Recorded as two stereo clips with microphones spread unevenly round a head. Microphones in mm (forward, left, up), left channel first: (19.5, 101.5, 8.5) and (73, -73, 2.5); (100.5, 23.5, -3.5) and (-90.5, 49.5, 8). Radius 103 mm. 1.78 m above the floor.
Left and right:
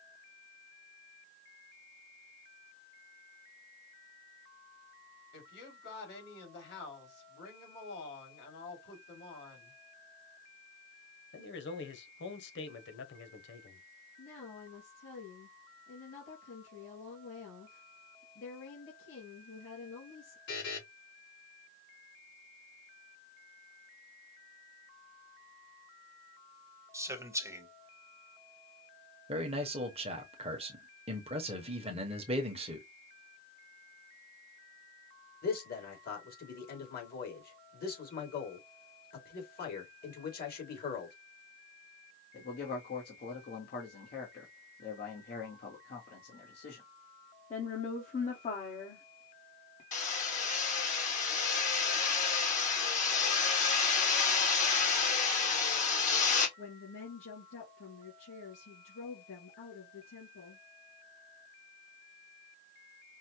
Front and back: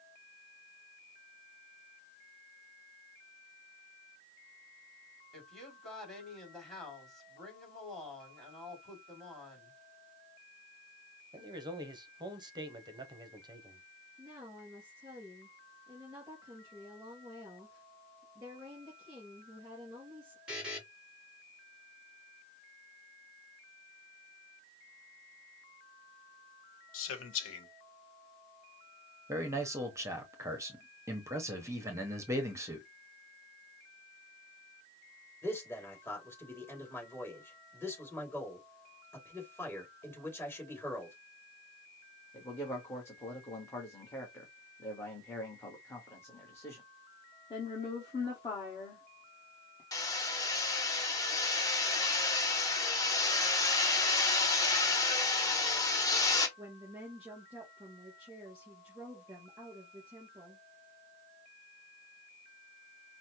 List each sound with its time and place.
5.3 s a woman speaking: 80° left, 2.5 m
11.3 s a man speaking: 105° left, 0.9 m
14.2 s a woman speaking: 95° left, 2.5 m
20.5 s a buzzer: 90° left, 3 m
26.9 s a man speaking: straight ahead, 1.2 m
29.3 s a man speaking: 120° right, 0.8 m
35.4 s a man speaking: 70° left, 2.5 m
42.3 s a man speaking: 70° left, 1.5 m
47.5 s a woman speaking: 55° left, 1.4 m
49.9 s hammering: 65° left, 2 m
56.6 s a woman speaking: 95° left, 2.5 m